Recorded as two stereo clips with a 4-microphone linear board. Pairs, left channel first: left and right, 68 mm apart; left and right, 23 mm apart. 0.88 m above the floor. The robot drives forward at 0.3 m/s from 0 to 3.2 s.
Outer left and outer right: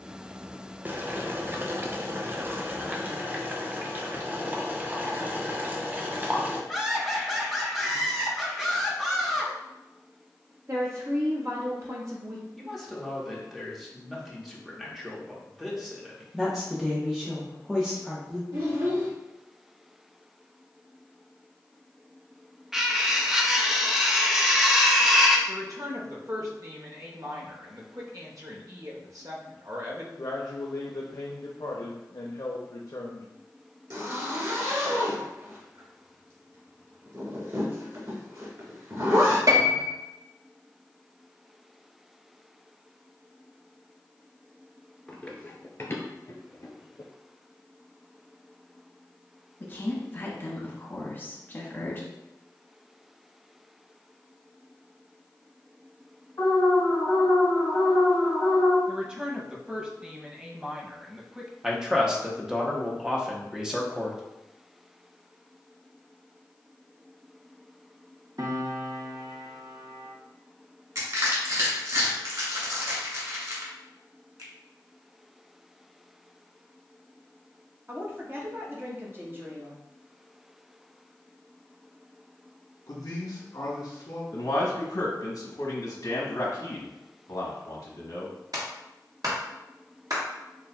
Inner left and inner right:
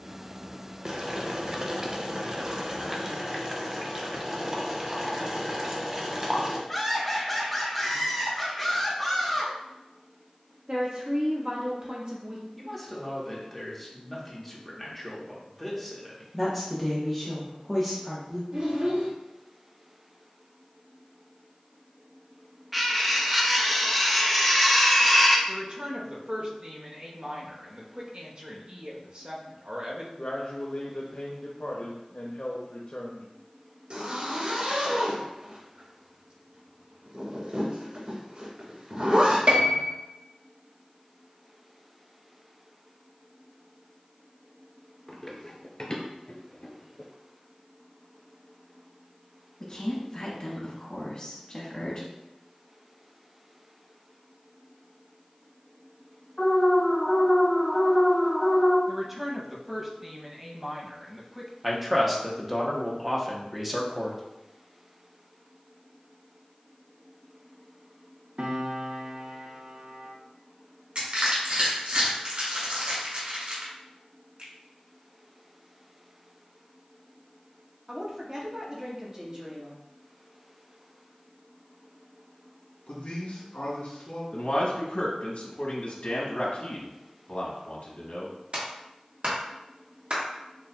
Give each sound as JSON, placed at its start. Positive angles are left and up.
{"t": 0.8, "sound": "boiling", "side_deg": -30, "distance_m": 0.6}
{"t": 6.7, "sound": "laughter", "side_deg": -5, "distance_m": 1.0}
{"t": 10.7, "sound": "a woman speaking", "side_deg": -45, "distance_m": 1.3}
{"t": 12.6, "sound": "a man speaking", "side_deg": 0, "distance_m": 1.0}
{"t": 16.3, "sound": "a woman speaking", "side_deg": 0, "distance_m": 0.9}
{"t": 18.5, "sound": "a child speaking", "side_deg": -85, "distance_m": 1.2}
{"t": 22.7, "sound": "cutlery clinking", "side_deg": -5, "distance_m": 0.6}
{"t": 25.5, "sound": "a woman speaking", "side_deg": -55, "distance_m": 1.0}
{"t": 30.2, "sound": "a man speaking", "side_deg": 65, "distance_m": 0.6}
{"t": 33.9, "sound": "a zipper", "side_deg": -60, "distance_m": 1.7}
{"t": 39.5, "sound": "a piano", "side_deg": -50, "distance_m": 0.6}
{"t": 45.1, "sound": "running footsteps", "side_deg": 10, "distance_m": 0.9}
{"t": 49.6, "sound": "a woman speaking", "side_deg": 30, "distance_m": 0.9}
{"t": 56.4, "sound": "an alarm", "side_deg": 65, "distance_m": 2.0}
{"t": 58.9, "sound": "a woman speaking", "side_deg": -15, "distance_m": 0.7}
{"t": 61.6, "sound": "a man speaking", "side_deg": -5, "distance_m": 0.8}
{"t": 68.4, "sound": "a piano", "side_deg": -55, "distance_m": 0.6}
{"t": 71.0, "sound": "crushing", "side_deg": -60, "distance_m": 1.9}
{"t": 74.4, "sound": "a finger snap", "side_deg": -60, "distance_m": 1.3}
{"t": 77.9, "sound": "a woman speaking", "side_deg": -30, "distance_m": 1.1}
{"t": 82.9, "sound": "a man speaking", "side_deg": 70, "distance_m": 1.8}
{"t": 84.3, "sound": "a man speaking", "side_deg": 65, "distance_m": 1.3}
{"t": 88.5, "sound": "a clap", "side_deg": -60, "distance_m": 1.2}